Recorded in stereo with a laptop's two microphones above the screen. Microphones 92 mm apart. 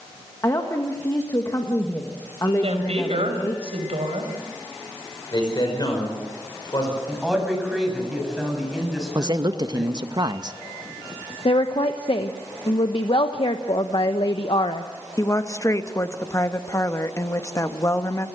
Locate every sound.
0.4 s a woman speaking: 35° left (ahead or behind), 1.6 m
2.6 s a woman speaking: 85° right, 4.5 m
5.3 s a man speaking: 45° left (ahead or behind), 5 m
7.1 s a man speaking: centre (ahead or behind), 9 m
9.2 s a man speaking: 45° right (ahead or behind), 0.8 m
11.4 s a woman speaking: 60° left (ahead or behind), 0.9 m
15.2 s a woman speaking: 30° left (ahead or behind), 1.4 m